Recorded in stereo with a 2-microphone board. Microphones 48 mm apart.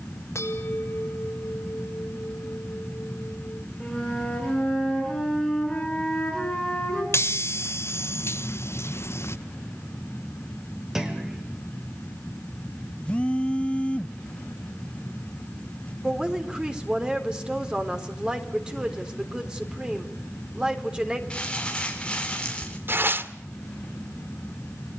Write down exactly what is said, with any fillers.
For will increase whate'er bestows on us of light gratuitous, the good supreme, light which enables...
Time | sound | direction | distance
0.3 | a bell | 65° left (ahead or behind) | 6 m
3.8 | a flute | 10° left (ahead or behind) | 8 m
7.1 | a chime | 65° left (ahead or behind) | 1.1 m
10.9 | a clunk | 10° right (ahead or behind) | 4.5 m
13.1 | a phone buzzing | 25° left (ahead or behind) | 0.5 m
16.0 | a woman speaking | 20° right (ahead or behind) | 3.5 m
21.3 | crumpling | 20° left (ahead or behind) | 4 m
22.9 | tearing paper | 50° right (ahead or behind) | 1.9 m